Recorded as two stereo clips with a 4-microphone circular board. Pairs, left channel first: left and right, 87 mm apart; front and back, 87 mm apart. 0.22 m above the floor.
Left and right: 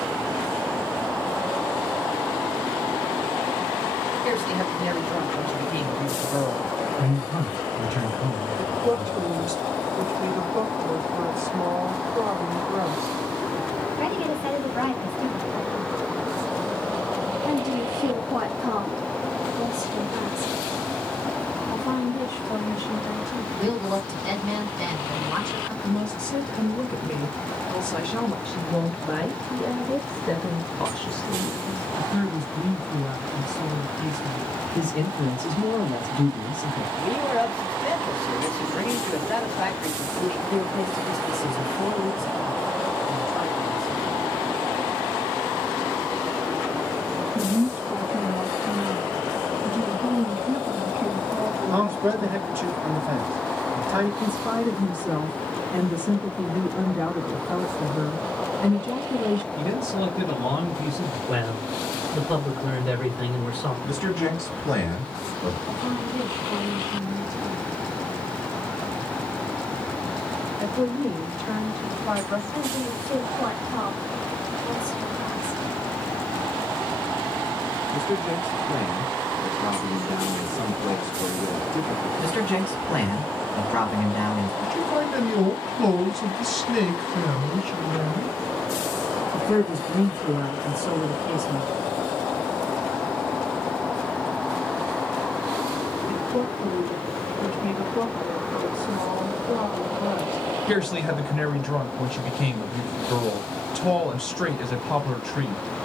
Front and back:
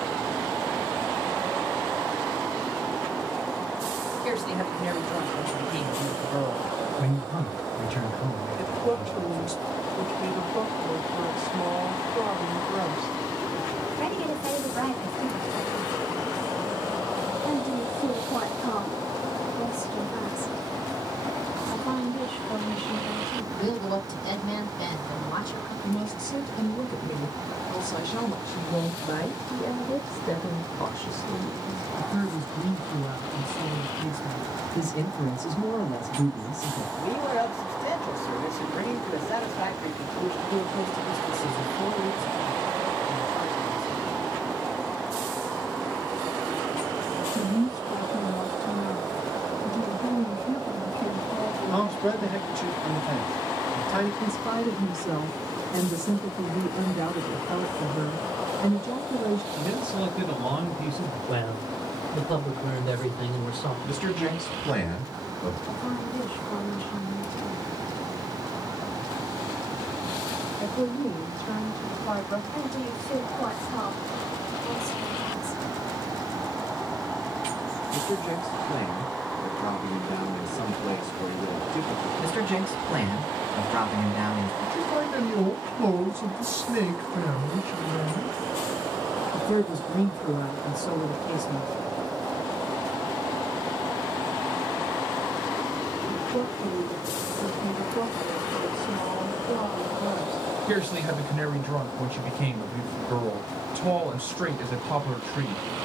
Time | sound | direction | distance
4.2 | a man speaking | 90° left | 1.0 m
7.0 | a man speaking | 90° left | 2 m
8.6 | a woman speaking | 110° right | 1.1 m
14.0 | a woman speaking | 55° left | 1.6 m
17.4 | a woman speaking | 5° right | 1.1 m
21.7 | a woman speaking | 80° left | 1.3 m
23.6 | a woman speaking | 10° left | 3 m
25.8 | a woman speaking | 10° left | 2 m
28.4 | a woman speaking | 20° left | 1.1 m
32.0 | a man speaking | 145° left | 1.6 m
34.7 | a man speaking | 25° left | 2.0 m
37.0 | a man speaking | 25° left | 1.2 m
40.5 | a woman speaking | 5° left | 1.3 m
47.4 | a woman speaking | 25° right | 1.7 m
51.7 | a man speaking | 70° right | 1.0 m
54.2 | a woman speaking | 35° left | 2.0 m
59.6 | a man speaking | 115° left | 1.1 m
61.3 | a man speaking | 15° left | 2.5 m
63.8 | a man speaking | 70° left | 1.4 m
65.7 | a woman speaking | 50° left | 2 m
70.6 | a woman speaking | 5° left | 1.8 m
72.5 | a woman speaking | 75° left | 1.6 m
77.9 | a man speaking | 35° left | 2 m
82.2 | a man speaking | 135° left | 1.7 m
84.6 | a man speaking | 175° left | 1.0 m
89.3 | a man speaking | 30° left | 2 m
96.1 | a woman speaking | 20° left | 2 m
100.7 | a man speaking | 165° left | 1.0 m